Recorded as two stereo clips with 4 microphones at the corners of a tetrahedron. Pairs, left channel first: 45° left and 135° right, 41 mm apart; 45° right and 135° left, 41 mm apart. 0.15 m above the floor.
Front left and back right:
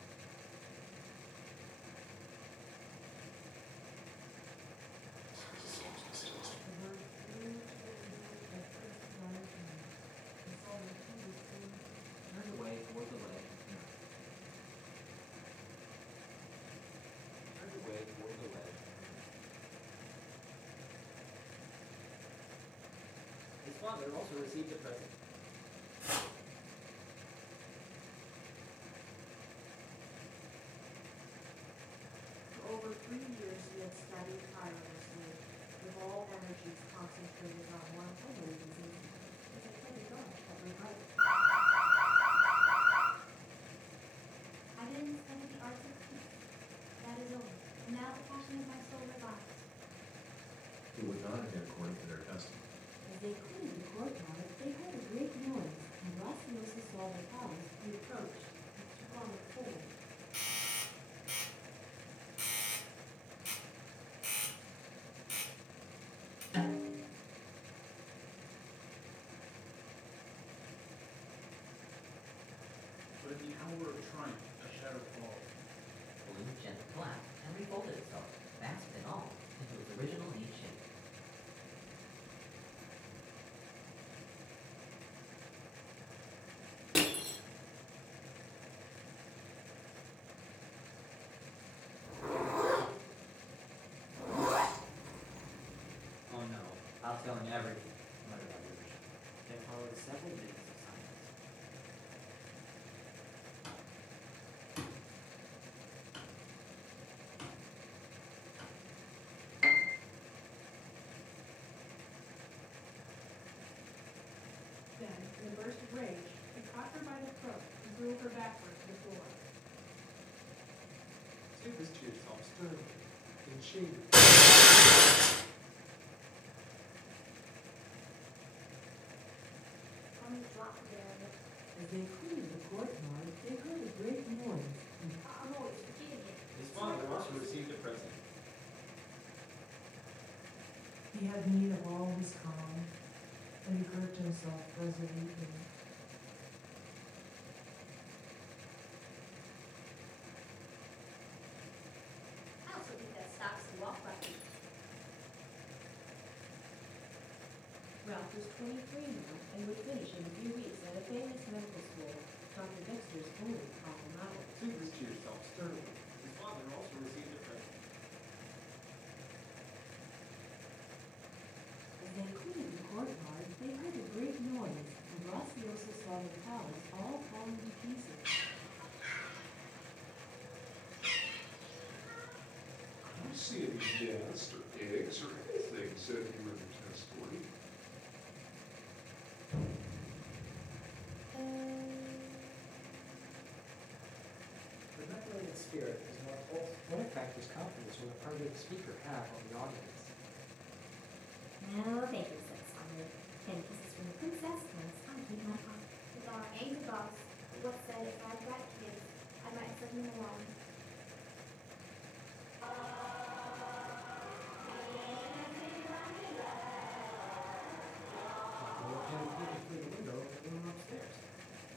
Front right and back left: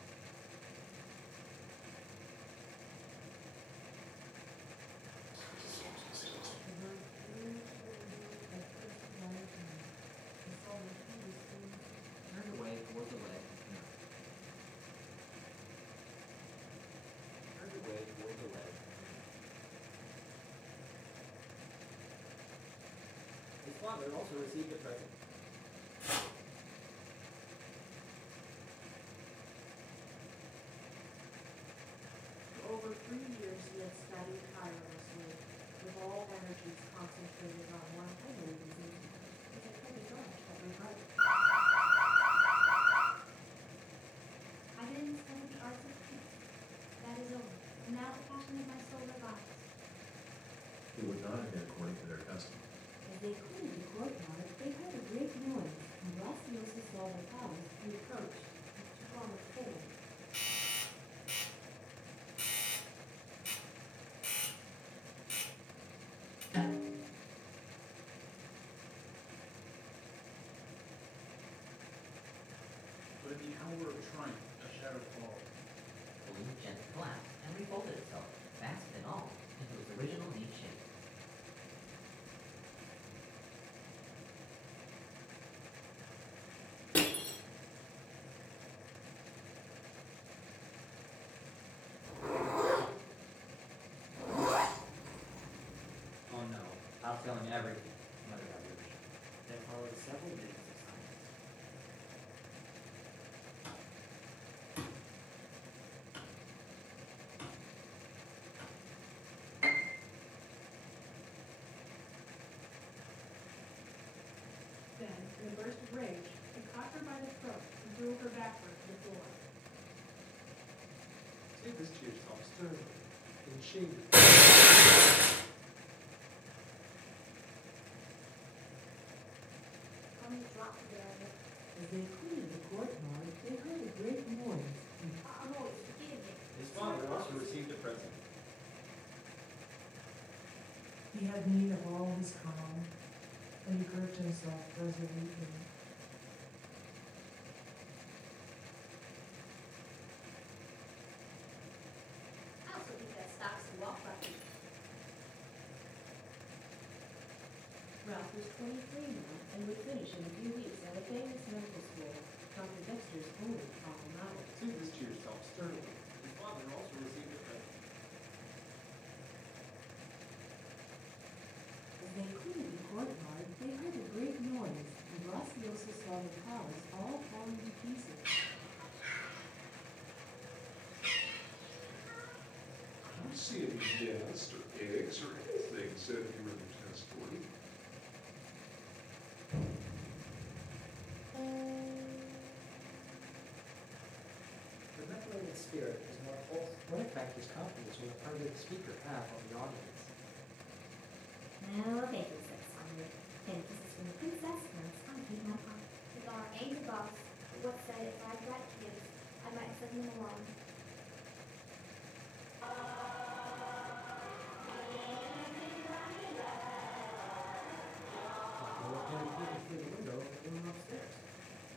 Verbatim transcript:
Turn away, towards the leg. Turn away, towards the leg. His father also received a present. For over three years he had studied tirelessly, with all energies concentrated on one only disease. It's a pretty gosh, but we got it. I didn't study the arts of peace. That is over, and now the passion of my soul revives. He was not in there according to their custom. As they cleared the courtyard, they heard a great noise, and Graciosa saw the palace. He approached and took on the form. But in the hour of triumph, a shadow falls. The loom gently collapsed and refolded itself, mask and all, into its original neat shape. Oh no, I'll tell him everything, muttered Alyosha. There followed several minutes of silence. Then, in a burst of rage, he caught her by the throat and threw her backward to the floor. Say this to yourself sternly, in shame. As they cleared the courtyard, they heard a great noise. A noise, forgetting it. His father also received a present. He had need of all his calm, and he gripped himself resolutely. I also think that stops and walk button. Ralph was twenty-three now and would finish in a few weeks at a famous medical school, Doctor Dexter's only alma mater. Say this to yourself sternly. His father also received a present. As they cleared the courtyard, they heard a great noise, and Graciosa saw the palace all falling to pieces. I don't see any nests or eggs or anything said here in the testimony. The methylated spirit is more false. What effect does confidence will the private speaker have on the audience? No vacancies, Honor. Emphasis from the princess, and I keep my heart. The bar ain't a boss. But what's said if I've got kids, I might send them along. Well, what kind of people through the window and upstairs?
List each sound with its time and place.
5.3 s whispering: 140° left, 1.6 m
6.6 s a woman speaking: 75° right, 2 m
12.2 s a man speaking: 70° left, 1.2 m
17.4 s a man speaking: 5° left, 1.2 m
23.6 s a man speaking: 145° left, 2 m
26.0 s a whoosh: 85° right, 1.3 m
32.5 s a woman speaking: 65° right, 1.3 m
38.2 s a woman speaking: 150° left, 1.5 m
41.2 s an alarm: 130° right, 1.6 m
44.8 s a woman speaking: 110° right, 1.2 m
51.0 s a man speaking: 130° right, 1.1 m
53.1 s a woman speaking: 165° left, 1.2 m
57.8 s a woman speaking: 175° left, 1.9 m
60.3 s a doorbell: 55° right, 1.8 m
66.5 s a snare drum: 70° right, 2 m
73.2 s a man speaking: 150° right, 1.9 m
76.2 s a man speaking: 165° right, 2 m
81.4 s footsteps: 145° right, 1.4 m; by 83.3 s 140° left, 1.4 m
87.0 s crushing: 45° right, 1.1 m
92.0 s a zipper: 170° right, 2.5 m
96.3 s a man speaking: straight behind, 1.4 m
99.5 s a man speaking: 170° left, 1.2 m
103.6 s an alarm clock: 150° left, 1.0 m
109.6 s a piano: 150° left, 0.7 m
115.0 s a woman speaking: 90° right, 1.6 m
121.6 s a man speaking: 20° right, 1.1 m
124.1 s breaking glass: 120° left, 0.6 m
130.2 s a woman speaking: 15° left, 1.2 m
131.8 s a woman speaking: 170° right, 2 m
135.2 s a woman speaking: 170° right, 2.5 m
136.6 s a man speaking: 50° right, 1.5 m
141.1 s a woman speaking: 105° right, 1.8 m
152.7 s a woman speaking: 10° left, 1.5 m
154.2 s crushing: 55° right, 0.9 m
158.0 s a woman speaking: 10° right, 1.4 m
164.6 s a man speaking: 165° right, 1.4 m
166.2 s a man speaking: 160° left, 1.4 m
172.0 s a woman speaking: 35° left, 1.4 m
178.2 s a bird: 170° left, 2.5 m
183.0 s a man speaking: 170° right, 1.4 m
189.5 s an explosion: 110° left, 0.6 m
191.3 s a guitar: 175° left, 1.9 m
195.0 s a man speaking: 15° left, 1.2 m
196.9 s a man speaking: 140° left, 1.5 m
201.6 s a woman speaking: 155° left, 1.6 m
206.1 s a woman speaking: 160° right, 2 m
212.6 s singing: 95° right, 0.9 m
218.6 s a man speaking: 15° left, 1.4 m